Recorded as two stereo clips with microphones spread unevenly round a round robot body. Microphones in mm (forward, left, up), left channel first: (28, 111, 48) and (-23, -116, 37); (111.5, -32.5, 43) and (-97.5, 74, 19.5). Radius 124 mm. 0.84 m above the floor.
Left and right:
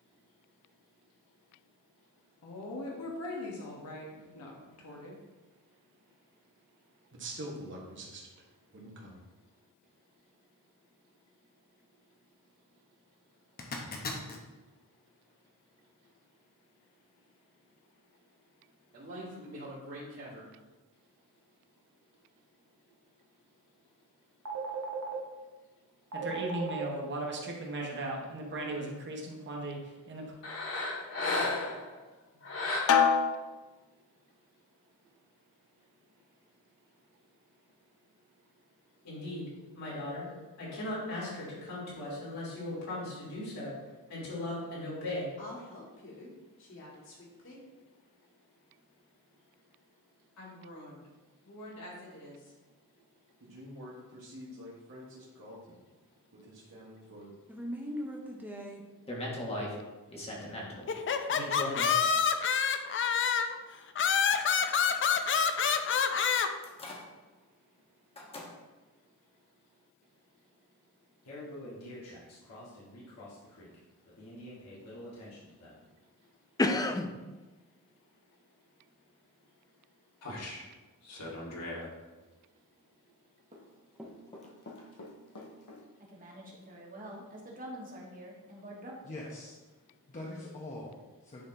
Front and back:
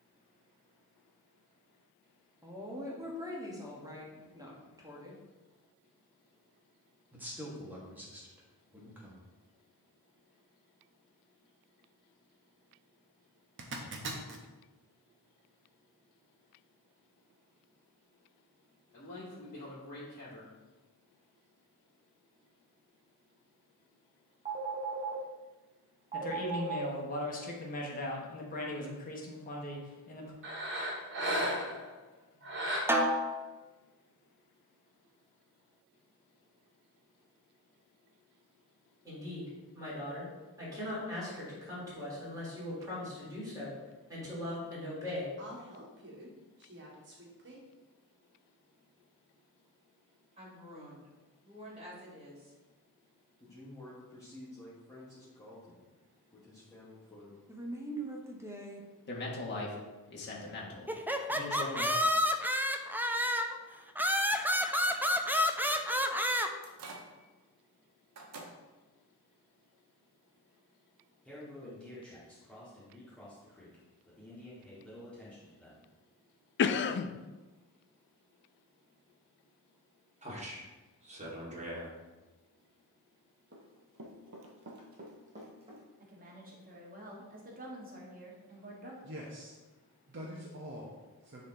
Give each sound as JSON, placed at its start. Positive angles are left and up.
{"t": 2.4, "sound": "a woman speaking", "azimuth_deg": 80, "distance_m": 1.3}
{"t": 7.1, "sound": "a man speaking", "azimuth_deg": -130, "distance_m": 1.5}
{"t": 13.6, "sound": "a zipper", "azimuth_deg": 125, "distance_m": 0.9}
{"t": 18.9, "sound": "a man speaking", "azimuth_deg": -60, "distance_m": 2.5}
{"t": 24.4, "sound": "a phone ringing", "azimuth_deg": -140, "distance_m": 0.9}
{"t": 26.1, "sound": "a man speaking", "azimuth_deg": -80, "distance_m": 1.3}
{"t": 30.4, "sound": "breathing", "azimuth_deg": 110, "distance_m": 1.5}
{"t": 32.9, "sound": "a snare drum", "azimuth_deg": 80, "distance_m": 0.6}
{"t": 39.0, "sound": "a woman speaking", "azimuth_deg": 80, "distance_m": 3.5}
{"t": 45.4, "sound": "a woman speaking", "azimuth_deg": 115, "distance_m": 2.0}
{"t": 50.4, "sound": "a woman speaking", "azimuth_deg": 90, "distance_m": 3.5}
{"t": 53.4, "sound": "a man speaking", "azimuth_deg": -105, "distance_m": 1.4}
{"t": 57.5, "sound": "a woman speaking", "azimuth_deg": -165, "distance_m": 0.8}
{"t": 59.1, "sound": "a man speaking", "azimuth_deg": 15, "distance_m": 1.8}
{"t": 60.9, "sound": "laughter", "azimuth_deg": 80, "distance_m": 0.6}
{"t": 66.6, "sound": "a microwave", "azimuth_deg": 145, "distance_m": 1.1}
{"t": 71.2, "sound": "a man speaking", "azimuth_deg": 60, "distance_m": 1.8}
{"t": 76.6, "sound": "a cough", "azimuth_deg": 5, "distance_m": 0.5}
{"t": 80.2, "sound": "a man speaking", "azimuth_deg": 95, "distance_m": 2.0}
{"t": 83.5, "sound": "running footsteps", "azimuth_deg": -160, "distance_m": 1.6}
{"t": 86.0, "sound": "a woman speaking", "azimuth_deg": -155, "distance_m": 1.6}
{"t": 89.0, "sound": "a man speaking", "azimuth_deg": 135, "distance_m": 1.0}